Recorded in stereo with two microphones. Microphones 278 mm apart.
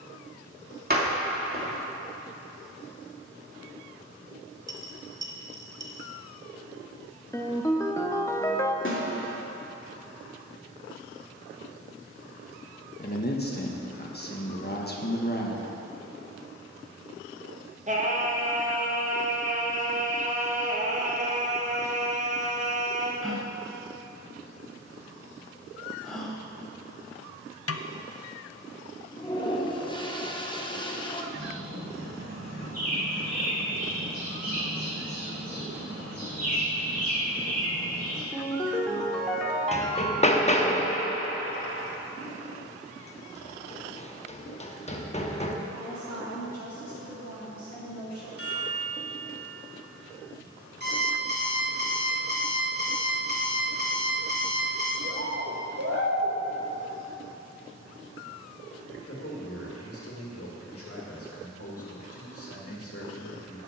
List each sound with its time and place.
0.9 s a door slam: 35° right (ahead or behind), 2.5 m
4.7 s a dropped coin: 15° right (ahead or behind), 1.3 m
7.3 s a ringtone: 10° left (ahead or behind), 0.7 m
8.8 s a snare drum: 45° left (ahead or behind), 2 m
13.0 s a man speaking: 35° left (ahead or behind), 1.5 m
17.9 s singing: 25° right (ahead or behind), 1.4 m
23.2 s a gasp: centre (ahead or behind), 1.7 m
27.7 s a snare drum: 55° left (ahead or behind), 0.5 m
29.1 s a toilet flushing: 15° left (ahead or behind), 0.9 m
31.3 s a bird: 65° right (ahead or behind), 4.5 m
38.3 s a ringtone: 5° left (ahead or behind), 1.6 m
39.7 s hammering: 25° left (ahead or behind), 0.9 m
45.7 s a woman speaking: 65° left (ahead or behind), 2.5 m
48.4 s a chime: 50° left (ahead or behind), 3 m
50.8 s an alarm clock: 35° left (ahead or behind), 2.5 m
55.0 s a bird: 65° right (ahead or behind), 1.9 m
58.8 s a man speaking: 55° left (ahead or behind), 2.5 m